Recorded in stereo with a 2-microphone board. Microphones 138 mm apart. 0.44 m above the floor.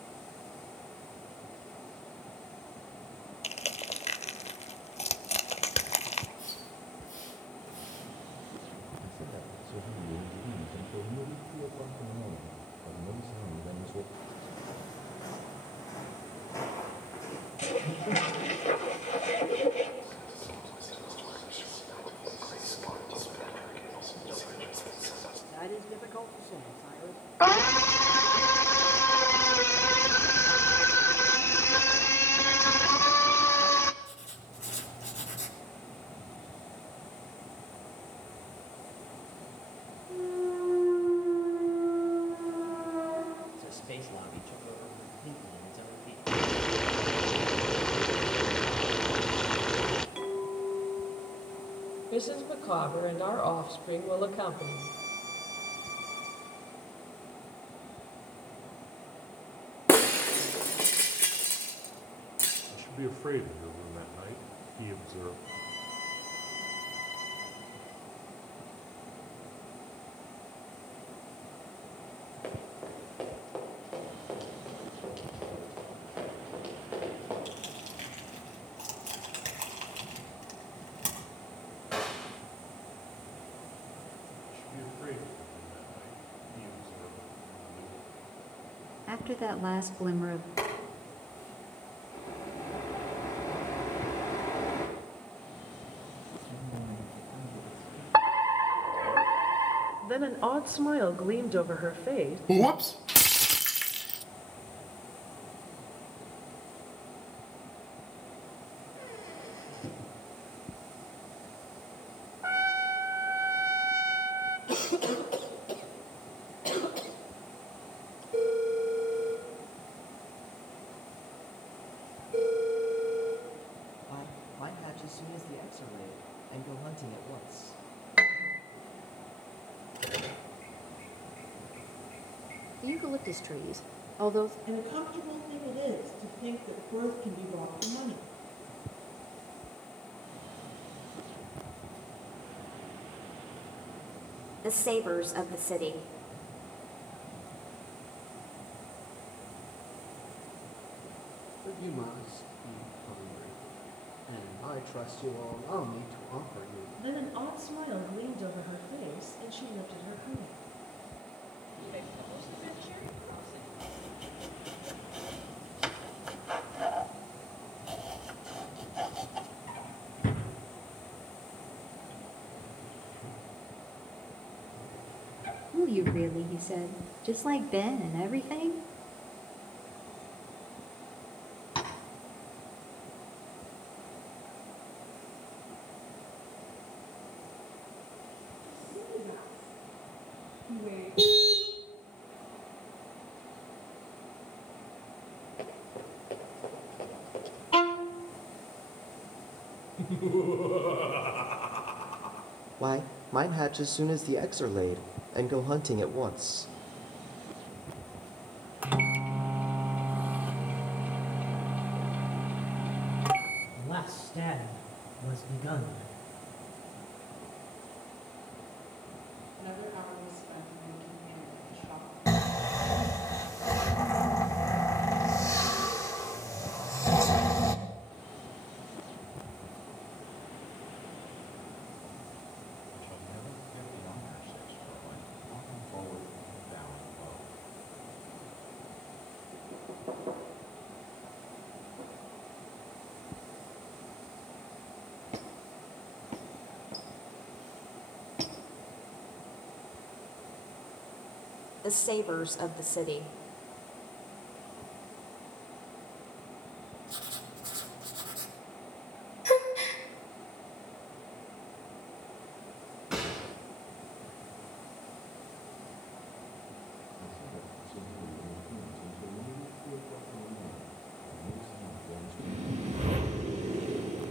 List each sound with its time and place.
3.4 s crushing: 50° left (ahead or behind), 0.6 m
6.4 s a splash: 70° left (ahead or behind), 3 m
9.0 s a man speaking: 40° right (ahead or behind), 1.9 m
14.1 s footsteps: 35° left (ahead or behind), 8 m; by 17.5 s 25° left (ahead or behind), 11 m
17.6 s dishes clattering: 60° left (ahead or behind), 1.4 m
20.0 s whispering: 15° left (ahead or behind), 1.1 m
25.5 s a man speaking: 15° left (ahead or behind), 1.5 m
27.4 s a scream: 20° left (ahead or behind), 0.7 m
34.0 s writing: 60° left (ahead or behind), 1.8 m
40.1 s a clunk: 10° right (ahead or behind), 1.1 m
43.6 s a man speaking: 65° left (ahead or behind), 3 m
46.3 s boiling: 5° left (ahead or behind), 0.5 m
50.2 s a clink: 5° right (ahead or behind), 3 m
52.1 s a woman speaking: 40° left (ahead or behind), 2 m
54.6 s a violin: 20° right (ahead or behind), 3.5 m
59.9 s breaking glass: 20° left (ahead or behind), 2.5 m
62.7 s a man speaking: 25° right (ahead or behind), 1.4 m
65.5 s a violin: 55° left (ahead or behind), 2.5 m
72.4 s running footsteps: 10° left (ahead or behind), 6.5 m; by 77.3 s 10° right (ahead or behind), 10.5 m
77.5 s crushing: 60° right (ahead or behind), 3.5 m
81.9 s a gunshot: 5° left (ahead or behind), 2.5 m
84.5 s a man speaking: 5° left (ahead or behind), 8 m
89.1 s a woman speaking: 15° right (ahead or behind), 1.1 m
90.6 s boiling: 25° left (ahead or behind), 8 m
96.3 s a man speaking: 70° right (ahead or behind), 3.5 m
98.1 s a fire alarm: 30° right (ahead or behind), 3.5 m
100.0 s a woman speaking: 15° right (ahead or behind), 1.2 m
102.5 s breaking glass: centre (ahead or behind), 0.5 m
109.0 s a squeak: 25° left (ahead or behind), 3 m
112.4 s a trumpet: 20° right (ahead or behind), 0.6 m
114.7 s a cough: 75° left (ahead or behind), 3.5 m
118.3 s a phone ringing: 55° right (ahead or behind), 6 m
124.1 s a man speaking: 45° left (ahead or behind), 3 m
128.2 s a piano: 10° right (ahead or behind), 2 m
129.9 s an alarm: 75° right (ahead or behind), 9 m
132.8 s a woman speaking: 20° right (ahead or behind), 0.8 m
134.7 s a woman speaking: 50° right (ahead or behind), 6 m
137.8 s cutlery clinking: 50° left (ahead or behind), 4 m
144.6 s a woman speaking: 10° right (ahead or behind), 1.4 m
151.6 s a man speaking: 40° left (ahead or behind), 1.7 m
157.0 s a woman speaking: 45° right (ahead or behind), 5 m
161.8 s a woman speaking: 80° right, 6.5 m
163.8 s chopping: 5° right (ahead or behind), 1.5 m
169.7 s a drawer: 80° left, 3.5 m
175.7 s a woman speaking: 10° right (ahead or behind), 1.4 m
181.8 s tapping: 40° left (ahead or behind), 3 m
188.6 s a woman speaking: 70° right (ahead or behind), 6.5 m
191.2 s a car horn: 50° right (ahead or behind), 4.5 m
195.6 s running footsteps: 85° left, 5 m; by 197.6 s 75° left (ahead or behind), 4.5 m
197.7 s a violin: 40° left (ahead or behind), 1.4 m
200.0 s laughter: 45° left (ahead or behind), 1.9 m
202.8 s a man speaking: 30° right (ahead or behind), 1.0 m
208.8 s a microwave: 10° right (ahead or behind), 0.5 m
213.8 s a man speaking: 55° left (ahead or behind), 3.5 m
219.6 s a woman speaking: 40° right (ahead or behind), 8.5 m
222.3 s snoring: 25° left (ahead or behind), 1.3 m
232.9 s a man speaking: 35° left (ahead or behind), 3.5 m
239.5 s knocking: 45° right (ahead or behind), 6 m
245.3 s a squeak: 60° right (ahead or behind), 1.5 m
251.8 s a woman speaking: 35° left (ahead or behind), 1.5 m
257.1 s writing: 35° right (ahead or behind), 2.5 m
259.4 s a gasp: 50° left (ahead or behind), 1.9 m
263.1 s a gunshot: centre (ahead or behind), 5.5 m
267.2 s a man speaking: 45° left (ahead or behind), 8.5 m
272.4 s a whoosh: 55° right (ahead or behind), 1.5 m